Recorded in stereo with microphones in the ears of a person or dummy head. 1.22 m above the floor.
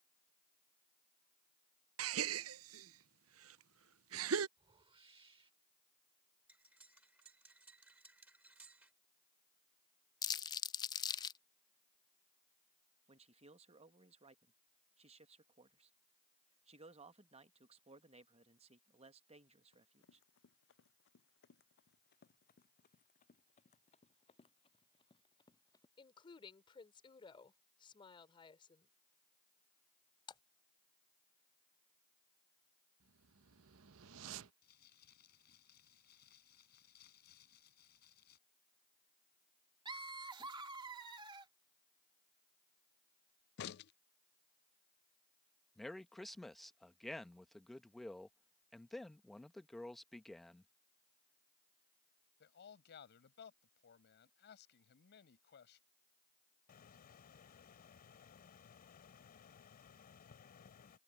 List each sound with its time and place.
2.0 s a gasp: 70° right (ahead or behind)
4.6 s a whoosh: 30° right (ahead or behind)
6.5 s cutlery clinking: 10° right (ahead or behind)
10.2 s crumpling: 20° left (ahead or behind)
13.1 s a man speaking: 30° right (ahead or behind)
19.7 s running footsteps: 70° left (ahead or behind); by 25.9 s 20° left (ahead or behind)
26.0 s a woman speaking: 30° left (ahead or behind)
30.3 s a splash: 20° left (ahead or behind)
33.0 s a whoosh: 80° right
34.6 s crumpling: 55° left (ahead or behind)
39.9 s laughter: 20° right (ahead or behind)
43.6 s a crack: 60° left (ahead or behind)
45.8 s a man speaking: 5° left (ahead or behind)
52.4 s a man speaking: 65° left (ahead or behind)
56.7 s a hiss: 45° left (ahead or behind)